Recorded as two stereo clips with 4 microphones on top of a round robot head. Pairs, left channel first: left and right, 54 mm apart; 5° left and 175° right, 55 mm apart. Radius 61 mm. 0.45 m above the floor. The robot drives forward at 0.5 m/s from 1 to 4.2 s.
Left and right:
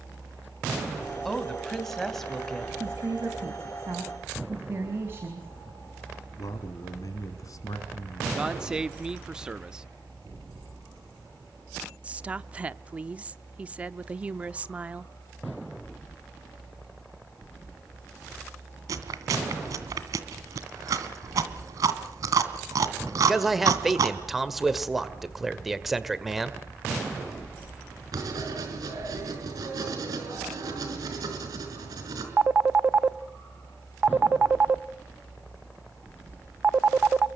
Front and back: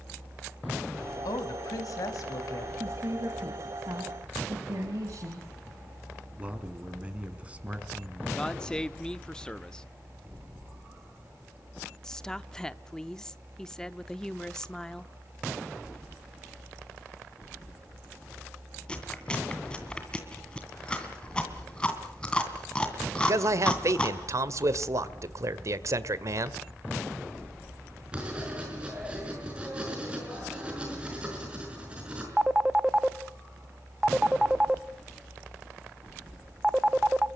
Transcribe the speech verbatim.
Oh, the princess will get. History repeats itself with variations. Lauded were many of the smart singers. God saved me for service. Stop that, please, he said with a humorous smile. Because I have faith in Tom Swift's luck, declared the eccentric man.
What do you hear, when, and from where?
1.2 s a woman speaking: 5° left, 3.5 m
2.8 s a woman speaking: 130° right, 2.5 m; by 5.5 s 140° right, 3 m
6.4 s a man speaking: 115° left, 4 m
8.3 s a man speaking: 45° right, 0.8 m
12.0 s a woman speaking: 60° right, 0.8 m
18.9 s chewing: 70° right, 2.5 m
23.2 s a man speaking: 175° right, 1.7 m
28.1 s writing: 105° right, 6 m
32.4 s a phone ringing: 110° right, 0.7 m